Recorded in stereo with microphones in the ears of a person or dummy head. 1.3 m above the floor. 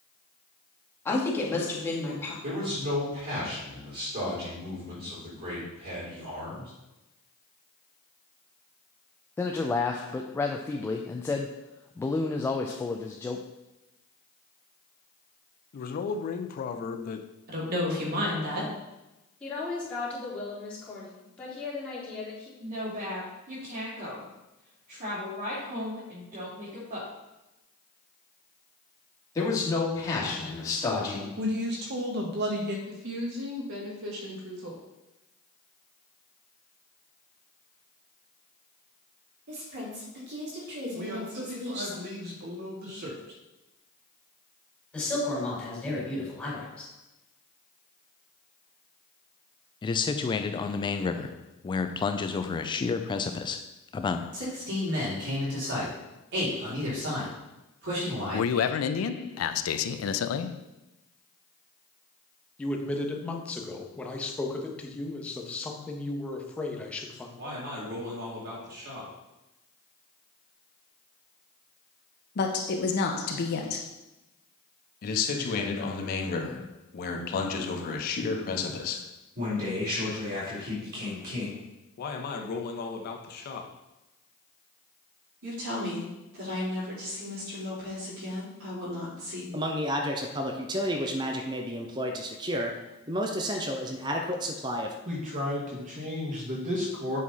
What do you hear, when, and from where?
1.1 s a woman speaking: 15° left (ahead or behind), 2 m
2.4 s a man speaking: 50° right (ahead or behind), 4 m
9.4 s a man speaking: 15° left (ahead or behind), 0.5 m
15.7 s a man speaking: 45° left (ahead or behind), 0.7 m
17.5 s a woman speaking: 50° right (ahead or behind), 2.5 m
19.4 s a woman speaking: 5° left (ahead or behind), 3.5 m
22.6 s a woman speaking: 45° right (ahead or behind), 3 m
29.4 s a man speaking: 20° left (ahead or behind), 3 m
31.4 s a woman speaking: 60° right (ahead or behind), 1.6 m
32.9 s a woman speaking: 70° right (ahead or behind), 1.8 m
39.5 s a woman speaking: 55° right (ahead or behind), 3 m
40.9 s a man speaking: 50° right (ahead or behind), 2 m
44.9 s a man speaking: 10° left (ahead or behind), 4 m
49.8 s a man speaking: 25° left (ahead or behind), 0.6 m
54.3 s a man speaking: 65° right (ahead or behind), 4 m
58.3 s a man speaking: 80° left, 0.7 m
62.6 s a man speaking: 5° left (ahead or behind), 1.2 m
67.4 s a man speaking: 55° right (ahead or behind), 3 m
72.3 s a woman speaking: 55° left (ahead or behind), 1.2 m
75.0 s a man speaking: 50° left (ahead or behind), 1.6 m
79.3 s a man speaking: 50° right (ahead or behind), 3.5 m
82.0 s a man speaking: 55° left (ahead or behind), 1.2 m
85.4 s a woman speaking: 70° right (ahead or behind), 4 m
89.5 s a man speaking: 25° right (ahead or behind), 0.6 m
95.0 s a man speaking: 40° right (ahead or behind), 2 m